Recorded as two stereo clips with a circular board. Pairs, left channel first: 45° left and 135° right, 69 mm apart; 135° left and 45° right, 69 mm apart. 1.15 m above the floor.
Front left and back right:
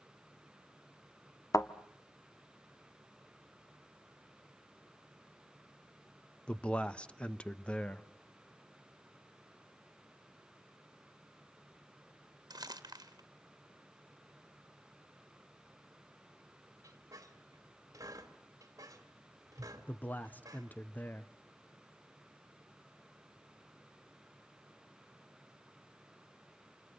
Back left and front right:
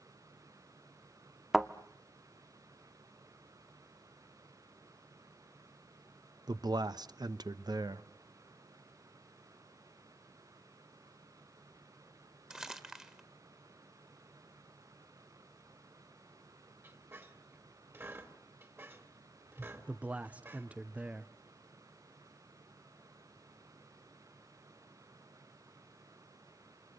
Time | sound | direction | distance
1.5 | a thud | 40° left | 0.9 m
6.5 | a man speaking | 30° right | 0.9 m
12.5 | crumpling | 125° right | 1.6 m
16.8 | a squeak | 100° right | 2.5 m
19.9 | a man speaking | 5° left | 0.7 m